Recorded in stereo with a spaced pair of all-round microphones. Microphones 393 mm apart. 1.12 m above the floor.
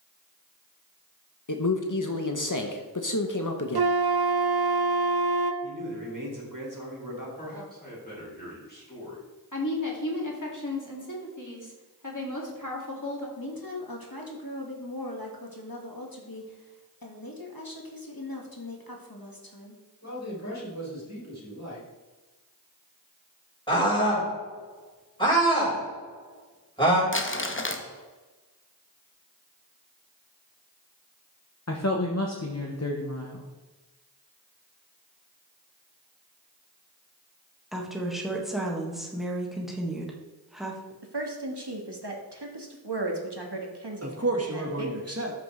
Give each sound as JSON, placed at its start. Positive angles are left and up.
{"t": 1.5, "sound": "a man speaking", "side_deg": 50, "distance_m": 0.9}
{"t": 3.8, "sound": "a flute", "side_deg": -70, "distance_m": 0.6}
{"t": 5.6, "sound": "a man speaking", "side_deg": -50, "distance_m": 2.5}
{"t": 7.4, "sound": "a man speaking", "side_deg": 25, "distance_m": 4.0}
{"t": 9.5, "sound": "a woman speaking", "side_deg": 50, "distance_m": 2.5}
{"t": 13.4, "sound": "a woman speaking", "side_deg": 60, "distance_m": 1.8}
{"t": 20.0, "sound": "a man speaking", "side_deg": 40, "distance_m": 4.0}
{"t": 23.7, "sound": "a scream", "side_deg": 10, "distance_m": 5.0}
{"t": 27.1, "sound": "crumpling", "side_deg": 30, "distance_m": 0.7}
{"t": 31.7, "sound": "a woman speaking", "side_deg": 40, "distance_m": 0.9}
{"t": 37.7, "sound": "a woman speaking", "side_deg": 0, "distance_m": 1.7}
{"t": 41.0, "sound": "a woman speaking", "side_deg": -85, "distance_m": 1.6}
{"t": 44.0, "sound": "a man speaking", "side_deg": -35, "distance_m": 1.6}